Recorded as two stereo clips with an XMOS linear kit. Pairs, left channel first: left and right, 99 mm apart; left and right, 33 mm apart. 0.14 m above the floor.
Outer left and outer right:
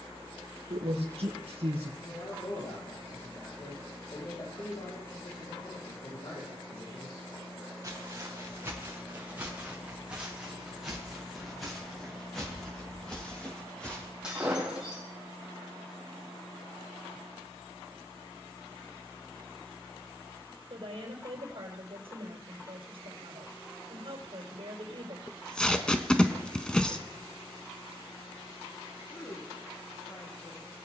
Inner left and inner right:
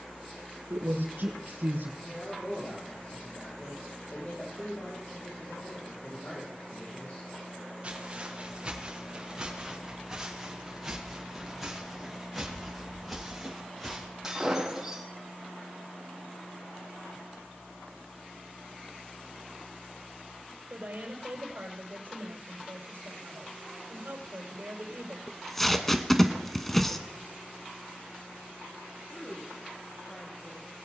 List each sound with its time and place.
0.7 s a woman speaking: 75° right (ahead or behind), 3.5 m; by 1.9 s 60° right (ahead or behind), 2.5 m
2.0 s a man speaking: 60° left (ahead or behind), 6 m
7.8 s footsteps: 30° right (ahead or behind), 3.5 m; by 14.0 s 10° left (ahead or behind), 6 m
14.2 s breaking glass: 10° right (ahead or behind), 4 m
20.7 s a woman speaking: 65° right (ahead or behind), 4 m
25.3 s tape being pulled: 10° left (ahead or behind), 0.7 m
29.1 s a woman speaking: 50° left (ahead or behind), 2.5 m